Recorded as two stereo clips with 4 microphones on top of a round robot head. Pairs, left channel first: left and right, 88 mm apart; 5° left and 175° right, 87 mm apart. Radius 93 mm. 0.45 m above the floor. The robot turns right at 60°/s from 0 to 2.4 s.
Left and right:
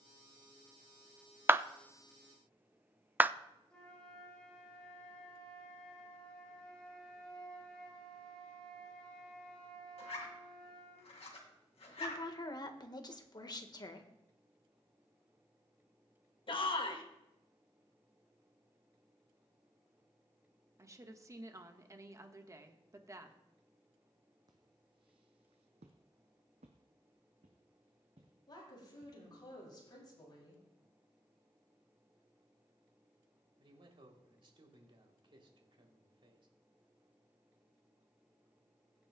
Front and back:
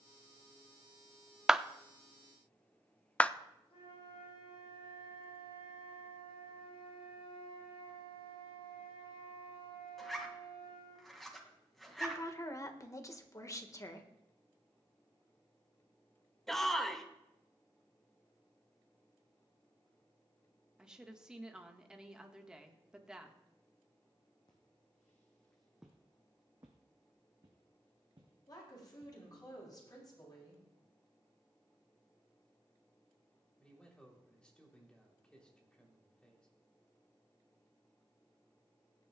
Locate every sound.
1.5 s a clap: 105° right, 0.5 m; by 3.3 s 50° right, 0.5 m
3.7 s a flute: 10° left, 4 m
10.0 s a zipper: 95° left, 2 m
12.0 s a woman speaking: 55° left, 1.5 m
16.5 s a shout: 95° left, 1.7 m
20.8 s a woman speaking: 100° right, 1.2 m
24.5 s footsteps: 45° right, 1.1 m; by 29.1 s 130° right, 2.5 m
28.5 s a woman speaking: 50° left, 7 m
33.6 s a man speaking: 75° right, 2.5 m